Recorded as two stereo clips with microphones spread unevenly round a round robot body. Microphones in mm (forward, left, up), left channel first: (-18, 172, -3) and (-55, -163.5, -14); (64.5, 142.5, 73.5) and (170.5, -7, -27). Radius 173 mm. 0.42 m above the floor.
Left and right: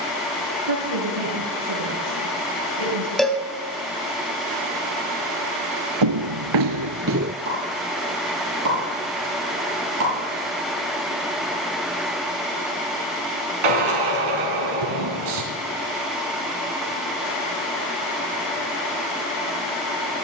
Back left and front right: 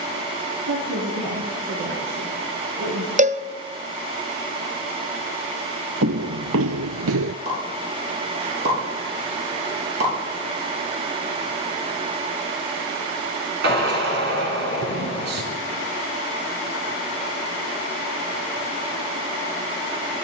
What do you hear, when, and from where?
0.7 s a woman speaking: 70° right, 4.5 m; by 3.1 s 85° right, 3.5 m
3.2 s a cowbell: 5° right, 0.9 m
6.0 s footsteps: 115° right, 0.8 m; by 7.3 s 35° right, 0.5 m
7.5 s a pop: 45° right, 7.5 m
13.6 s a drill: 75° right, 3 m